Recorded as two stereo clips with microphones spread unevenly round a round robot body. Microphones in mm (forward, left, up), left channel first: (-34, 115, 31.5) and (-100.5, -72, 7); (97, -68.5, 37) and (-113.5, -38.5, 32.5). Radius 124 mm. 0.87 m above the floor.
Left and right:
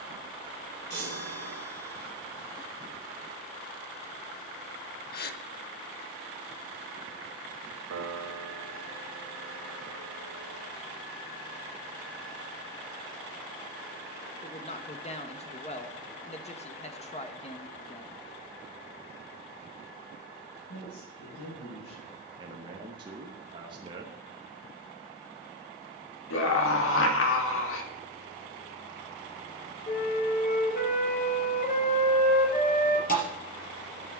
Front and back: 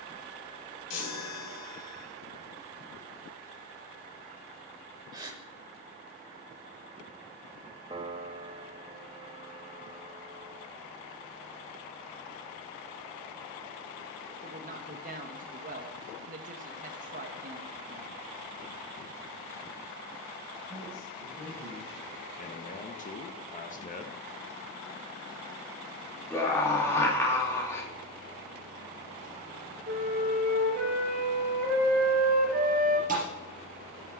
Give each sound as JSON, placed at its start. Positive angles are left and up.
{"t": 0.9, "sound": "a chime", "azimuth_deg": -10, "distance_m": 3.5}
{"t": 5.1, "sound": "a gasp", "azimuth_deg": 100, "distance_m": 0.9}
{"t": 7.9, "sound": "a piano", "azimuth_deg": -120, "distance_m": 0.9}
{"t": 14.4, "sound": "a man speaking", "azimuth_deg": 130, "distance_m": 0.9}
{"t": 20.7, "sound": "a man speaking", "azimuth_deg": 85, "distance_m": 4.0}
{"t": 22.4, "sound": "a man speaking", "azimuth_deg": -50, "distance_m": 1.0}
{"t": 26.3, "sound": "a scream", "azimuth_deg": 70, "distance_m": 2.0}
{"t": 29.9, "sound": "a flute", "azimuth_deg": 115, "distance_m": 2.5}
{"t": 33.1, "sound": "a thud", "azimuth_deg": 110, "distance_m": 4.5}